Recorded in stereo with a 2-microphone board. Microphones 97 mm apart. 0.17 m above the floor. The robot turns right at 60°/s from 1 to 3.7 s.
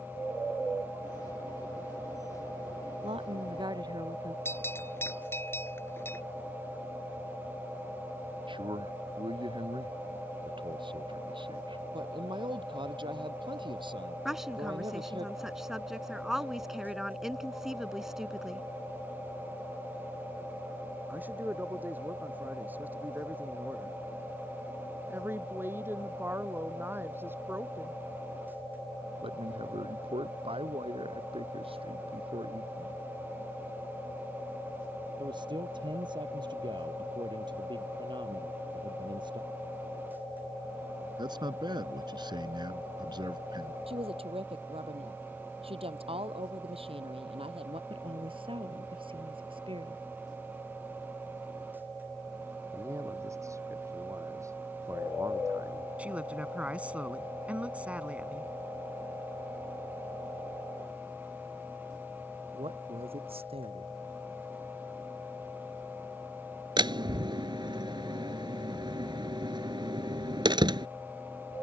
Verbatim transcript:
Lawton regarded her with a... Sure, will you, Henry? The tall soldier beseeched. But in my old cottage I had plenty of sun. Russian well, conversations on such subjects are always carried on inconceivably stupidly. I should do a double day's work on Friday so as to leave everything in order. Every blade in the Barlow knives is broken. Let me have a report by wire at Baker Street before evening. There was still ten seconds to go, according to the big chronometer that had been installed. That's not bad, what you say, Neb, observed Penn. She was a terrific rubberneck. She jumped all over the machinery, and I had what could always sour if seen as experiment. The nail of this description was, for a long time... She lifted up her eyes slowly and looked sadly at me. What was its standard?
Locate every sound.
3.0 s a woman speaking: 85° right; by 4.3 s 45° right
4.5 s a bell: 25° left (ahead or behind)
8.5 s a man speaking: 60° right (ahead or behind)
11.9 s a man speaking: 55° right (ahead or behind)
14.2 s a woman speaking: 5° right (ahead or behind)
21.1 s a man speaking: 20° right (ahead or behind)
25.1 s a woman speaking: 25° right (ahead or behind)
29.2 s a man speaking: 70° right (ahead or behind)
35.2 s a man speaking: 55° right (ahead or behind)
41.2 s a man speaking: 50° right (ahead or behind)
43.9 s a woman speaking: 75° right (ahead or behind)
47.9 s a woman speaking: 65° right (ahead or behind)
52.7 s a man speaking: 30° right (ahead or behind)
56.0 s a man speaking: 15° right (ahead or behind)
62.5 s a man speaking: 80° right
66.8 s a door slam: 50° right (ahead or behind)